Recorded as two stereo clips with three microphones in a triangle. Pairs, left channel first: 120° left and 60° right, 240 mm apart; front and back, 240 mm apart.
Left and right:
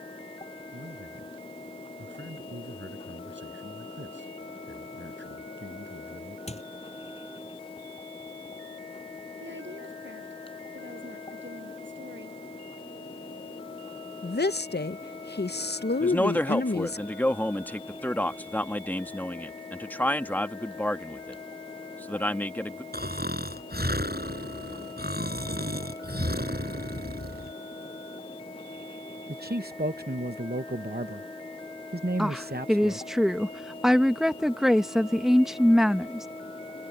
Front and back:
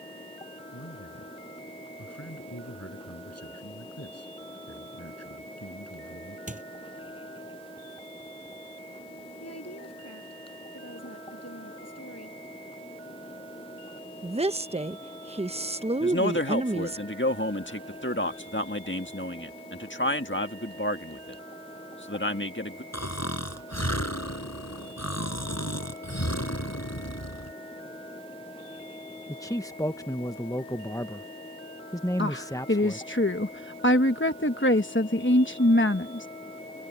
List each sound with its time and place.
0.7 s a man speaking: 15° right
6.5 s a squeak: 160° left
9.4 s a woman speaking: 15° right
14.2 s a woman speaking: 130° left
16.0 s a man speaking: 35° left
22.9 s snoring: 5° right
29.3 s a man speaking: 70° right
32.2 s a woman speaking: 30° left